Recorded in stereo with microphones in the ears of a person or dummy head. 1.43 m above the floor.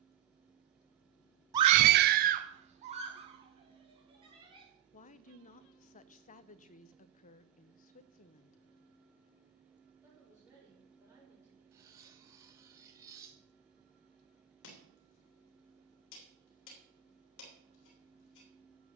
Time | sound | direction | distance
1.5 | a scream | 20° right (ahead or behind) | 0.6 m
4.9 | a woman speaking | 40° left (ahead or behind) | 0.6 m
10.0 | a woman speaking | 10° right (ahead or behind) | 5 m
11.7 | cutlery clinking | 15° right (ahead or behind) | 1.0 m
14.6 | chopping | 65° left (ahead or behind) | 3.5 m